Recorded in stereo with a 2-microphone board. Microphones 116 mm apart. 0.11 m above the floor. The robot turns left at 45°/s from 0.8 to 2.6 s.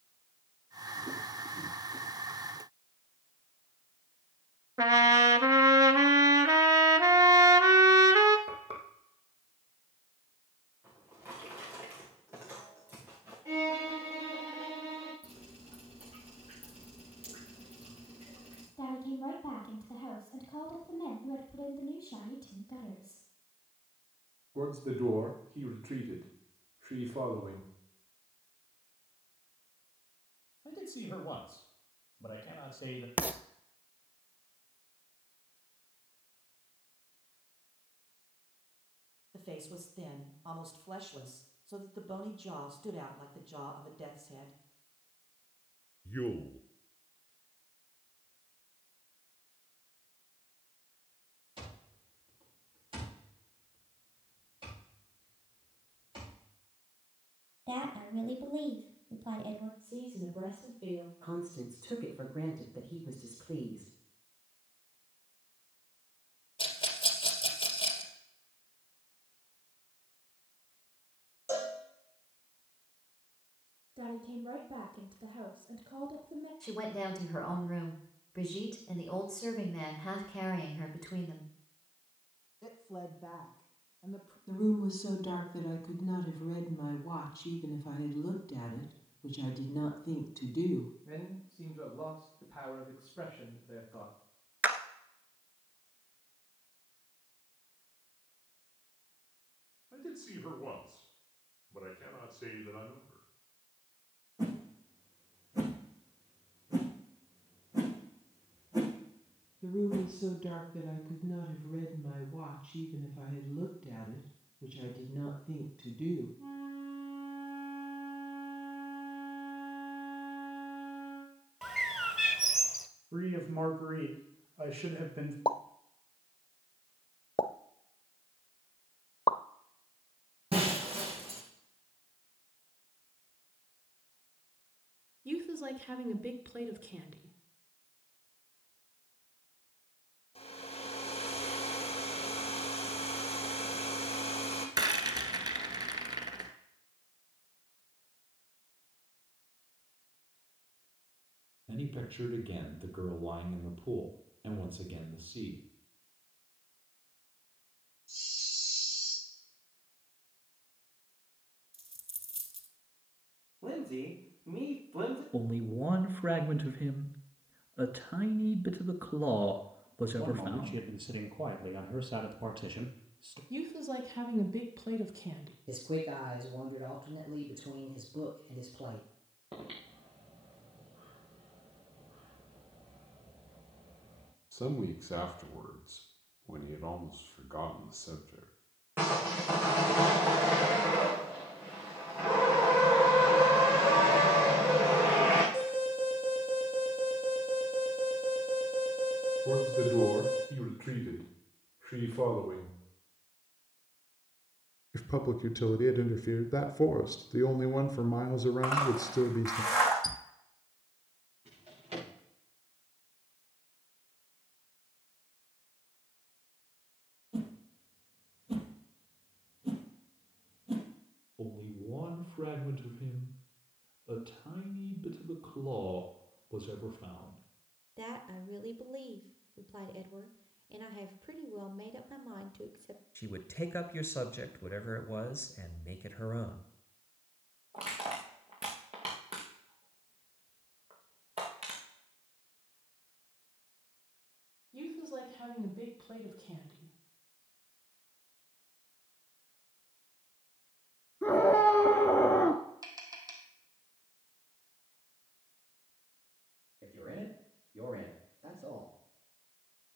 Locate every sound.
4.8 s a trumpet: 35° right (ahead or behind), 0.8 m
8.5 s frying: 65° right (ahead or behind), 3 m
10.8 s a drawer: 20° right (ahead or behind), 6 m
13.4 s a violin: 35° right (ahead or behind), 4.5 m
15.2 s dripping: 70° right (ahead or behind), 8 m
18.8 s a woman speaking: 35° left (ahead or behind), 3.5 m
24.6 s a man speaking: 75° right (ahead or behind), 5 m
30.6 s a man speaking: 30° left (ahead or behind), 3.5 m
33.2 s writing: 15° right (ahead or behind), 0.7 m
39.3 s a man speaking: 55° right (ahead or behind), 4 m
46.0 s a man speaking: 15° left (ahead or behind), 1.1 m
51.6 s an alarm clock: 50° right (ahead or behind), 8 m
57.7 s a woman speaking: 50° right (ahead or behind), 3 m
59.8 s a woman speaking: 55° right (ahead or behind), 3 m
61.2 s a woman speaking: 40° right (ahead or behind), 7 m
66.6 s a rattle: 50° left (ahead or behind), 2.5 m
71.5 s a cowbell: 25° right (ahead or behind), 4 m
74.0 s a woman speaking: 55° right (ahead or behind), 4.5 m
76.6 s a woman speaking: 5° left (ahead or behind), 5 m
82.6 s a woman speaking: centre (ahead or behind), 4 m
84.5 s a woman speaking: 25° left (ahead or behind), 3.5 m
91.0 s a man speaking: 5° right (ahead or behind), 5 m
94.6 s a clap: 15° right (ahead or behind), 1.3 m
99.9 s a man speaking: 5° right (ahead or behind), 6.5 m
104.4 s a whoosh: 35° right (ahead or behind), 6 m
109.6 s a woman speaking: 10° right (ahead or behind), 2.5 m
116.4 s a flute: 55° right (ahead or behind), 2.5 m
121.6 s a bird: 5° right (ahead or behind), 0.9 m
123.1 s a man speaking: 65° right (ahead or behind), 4.5 m
125.5 s a pop: 50° left (ahead or behind), 0.8 m
130.5 s breaking glass: 60° right (ahead or behind), 3.5 m
135.2 s a woman speaking: 20° right (ahead or behind), 1.7 m
140.3 s a hair dryer: 65° left (ahead or behind), 2.5 m
144.8 s a rattle: 40° right (ahead or behind), 1.6 m
151.7 s a man speaking: 55° right (ahead or behind), 3 m
158.1 s a rattle: 70° right (ahead or behind), 7.5 m
161.7 s a dropped coin: 65° right (ahead or behind), 1.4 m
163.6 s a man speaking: 70° right (ahead or behind), 8 m
165.3 s a man speaking: 20° right (ahead or behind), 1.3 m
170.2 s a man speaking: 50° right (ahead or behind), 2 m
173.5 s a woman speaking: 30° right (ahead or behind), 2.0 m
175.7 s a man speaking: 55° right (ahead or behind), 5 m
179.5 s breathing: 60° right (ahead or behind), 5.5 m
184.5 s a man speaking: 30° right (ahead or behind), 2.5 m
189.0 s sawing: 20° right (ahead or behind), 6 m
195.5 s an alarm: 55° right (ahead or behind), 4 m
199.4 s a man speaking: 30° right (ahead or behind), 7.5 m
204.9 s a man speaking: 30° left (ahead or behind), 1.3 m
208.6 s a zipper: centre (ahead or behind), 5 m
210.0 s a squeak: 5° left (ahead or behind), 0.9 m
211.4 s a drawer: 65° right (ahead or behind), 8 m
217.3 s a whoosh: 60° right (ahead or behind), 3.5 m
221.4 s a man speaking: 45° right (ahead or behind), 2.5 m
228.0 s a woman speaking: 35° right (ahead or behind), 1.6 m
233.2 s a man speaking: 20° left (ahead or behind), 1.2 m
237.7 s crushing: 70° right (ahead or behind), 4 m
244.7 s a woman speaking: 40° right (ahead or behind), 6 m
251.2 s a scream: 15° left (ahead or behind), 1.4 m
252.8 s tapping: 35° right (ahead or behind), 1.6 m
256.8 s a man speaking: 75° right (ahead or behind), 6.5 m